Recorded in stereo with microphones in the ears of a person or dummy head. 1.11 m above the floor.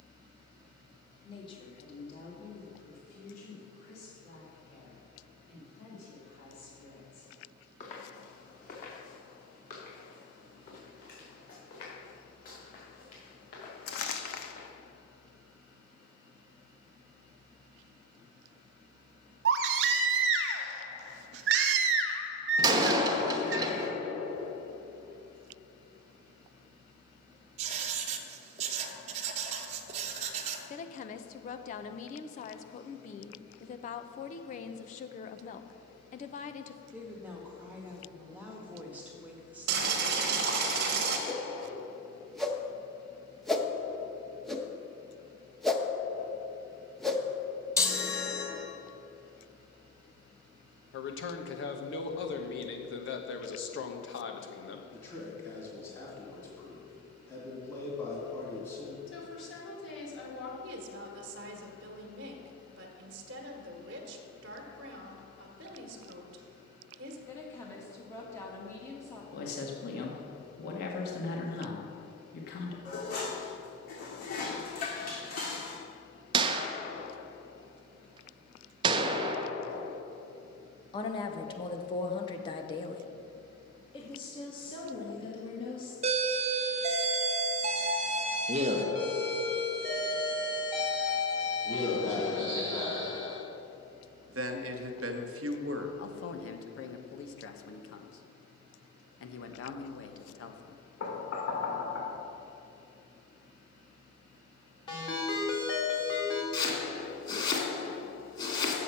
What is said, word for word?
Nature had endowed me with a profusion of crisp black hair and plenty of high spirits. Get a chemist to rub down a medium-sized potent bean with about forty grains of sugar of milk and divide into... David now cried out in a loud voice to wake the sun. Her return could have no other meaning than that there was a strong tie between them. The trick, as was afterwards proved, had been played by a party of soldiers. So for several days, I walked kids about the size of Billy Mink, but instead of the rich, dark brown of Billy's coat, his bit of chemist to rub down a medium size. Boy says, William, whatever's the matter now, you're coming. On an average, more than four hundred died daily. It was still so many that there were no... You. You. Then it had been few words. I'll phone him to bring a police dress when he comes. And he went down his way to the telephone.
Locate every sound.
1.2 s a woman speaking: 30° left (ahead or behind), 1.6 m; by 7.3 s 75° left (ahead or behind), 5 m
7.8 s footsteps: 45° left (ahead or behind), 2.5 m; by 14.7 s 55° left (ahead or behind), 6 m
13.9 s crumpling: 60° left (ahead or behind), 0.8 m
19.4 s a baby crying: 70° right (ahead or behind), 0.6 m
22.6 s a door slam: 20° right (ahead or behind), 0.9 m
27.6 s writing: 40° right (ahead or behind), 0.9 m
30.7 s a woman speaking: 35° left (ahead or behind), 0.5 m
36.9 s a woman speaking: 10° right (ahead or behind), 1.3 m
39.7 s boiling: 65° right (ahead or behind), 1.1 m
41.3 s a whoosh: 5° left (ahead or behind), 0.8 m
47.8 s a chime: 20° left (ahead or behind), 1.6 m
50.9 s a man speaking: 65° left (ahead or behind), 1.0 m
54.9 s a man speaking: 25° left (ahead or behind), 2 m
59.1 s a woman speaking: 85° left, 3 m
60.6 s a woman speaking: 70° right (ahead or behind), 1.3 m
67.3 s a woman speaking: 15° left (ahead or behind), 1.5 m
69.3 s a man speaking: 65° left (ahead or behind), 1.3 m
72.8 s dishes clattering: 50° left (ahead or behind), 1.7 m
76.3 s a gunshot: 25° right (ahead or behind), 0.6 m
80.9 s a woman speaking: 25° left (ahead or behind), 0.7 m
83.9 s a woman speaking: 30° left (ahead or behind), 1.2 m
86.0 s a doorbell: 35° right (ahead or behind), 0.8 m
89.0 s a doorbell: 10° left (ahead or behind), 3 m
94.3 s a man speaking: 70° right (ahead or behind), 0.9 m
96.0 s a man speaking: 70° left (ahead or behind), 0.9 m
101.0 s knocking: 80° left, 2.5 m
104.9 s a ringtone: 20° left (ahead or behind), 1.6 m
106.5 s chopping: 30° left (ahead or behind), 2.5 m